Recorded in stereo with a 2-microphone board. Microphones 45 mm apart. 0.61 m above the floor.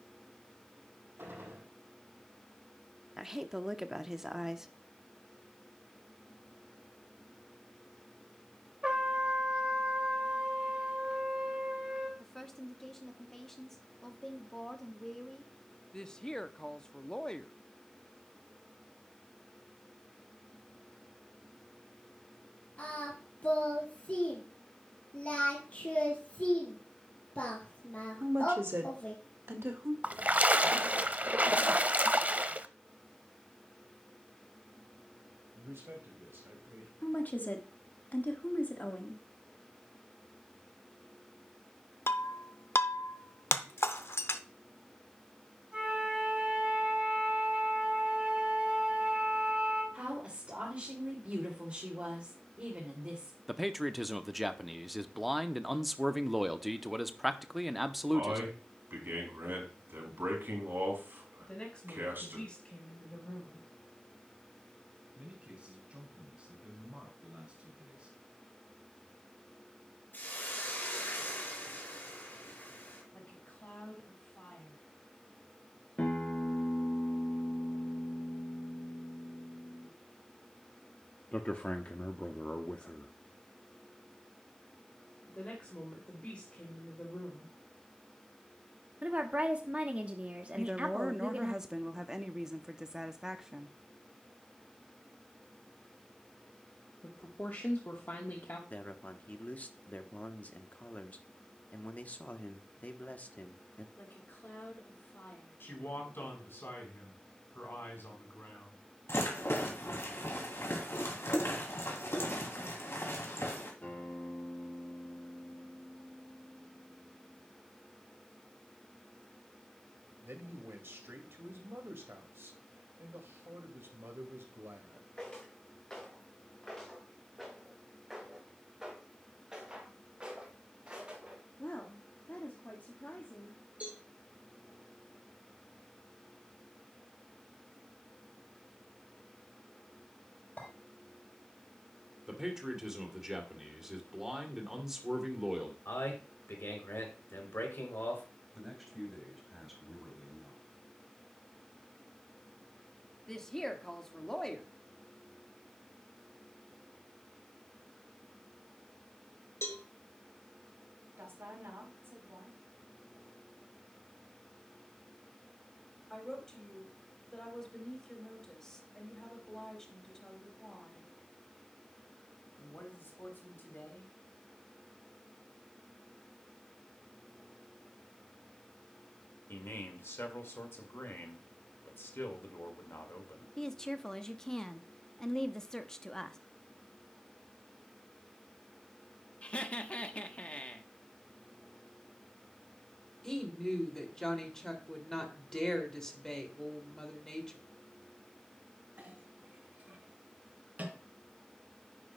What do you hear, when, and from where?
1.2 s a gunshot: 60° right (ahead or behind), 5.5 m
3.2 s a woman speaking: 10° right (ahead or behind), 0.8 m
8.8 s a trumpet: 25° right (ahead or behind), 1.7 m
12.2 s a woman speaking: 10° left (ahead or behind), 0.9 m
15.9 s a woman speaking: 15° left (ahead or behind), 0.5 m
22.8 s singing: 35° left (ahead or behind), 3.5 m
28.2 s a woman speaking: 65° right (ahead or behind), 1.7 m
30.0 s a splash: 35° right (ahead or behind), 0.5 m
35.5 s a man speaking: 70° right (ahead or behind), 4 m
37.0 s a woman speaking: 40° left (ahead or behind), 1.3 m
42.1 s breaking glass: 75° left (ahead or behind), 0.7 m
45.7 s a flute: 20° right (ahead or behind), 6.5 m
49.9 s a woman speaking: 35° right (ahead or behind), 2.5 m
53.5 s a man speaking: 5° right (ahead or behind), 0.7 m
58.1 s a man speaking: 60° right (ahead or behind), 4.5 m
61.4 s a woman speaking: 25° left (ahead or behind), 5 m
65.2 s a man speaking: 25° right (ahead or behind), 5.5 m
70.1 s a hiss: 50° left (ahead or behind), 6.5 m
73.1 s a woman speaking: 40° left (ahead or behind), 6.5 m
76.0 s a guitar: 30° left (ahead or behind), 1.4 m
81.3 s a man speaking: 30° left (ahead or behind), 0.9 m
85.3 s a woman speaking: 35° left (ahead or behind), 2.5 m
89.0 s a woman speaking: 30° right (ahead or behind), 0.9 m
90.5 s a woman speaking: 15° right (ahead or behind), 0.6 m
97.0 s a woman speaking: 50° left (ahead or behind), 1.2 m
98.7 s a man speaking: 35° left (ahead or behind), 1.0 m
104.0 s a woman speaking: 55° left (ahead or behind), 7 m
105.6 s a man speaking: 60° left (ahead or behind), 4 m
109.1 s a rattle: 80° left, 3 m
113.8 s a guitar: 35° left (ahead or behind), 5.5 m
120.2 s a man speaking: 70° right (ahead or behind), 2.5 m
125.2 s footsteps: 25° left (ahead or behind), 4.5 m; by 131.4 s 30° right (ahead or behind), 6 m
131.6 s a woman speaking: 40° left (ahead or behind), 1.4 m
133.8 s a cowbell: 30° right (ahead or behind), 6.5 m
140.6 s a clink: 40° left (ahead or behind), 6 m
142.3 s a man speaking: 10° right (ahead or behind), 2 m
145.8 s a man speaking: 65° left (ahead or behind), 3 m
148.5 s a man speaking: centre (ahead or behind), 4.5 m
153.3 s a woman speaking: 10° left (ahead or behind), 1.4 m
159.6 s a cowbell: 80° left, 1.3 m
161.2 s a woman speaking: 70° right (ahead or behind), 3.5 m
166.1 s a woman speaking: 15° left (ahead or behind), 4 m
172.6 s a man speaking: 55° left (ahead or behind), 3.5 m
179.5 s a man speaking: 70° left (ahead or behind), 1.9 m
183.6 s a woman speaking: 15° left (ahead or behind), 0.7 m
189.4 s laughter: 30° left (ahead or behind), 1.0 m
193.2 s a woman speaking: 15° left (ahead or behind), 2.5 m
199.0 s a clink: 45° right (ahead or behind), 3.5 m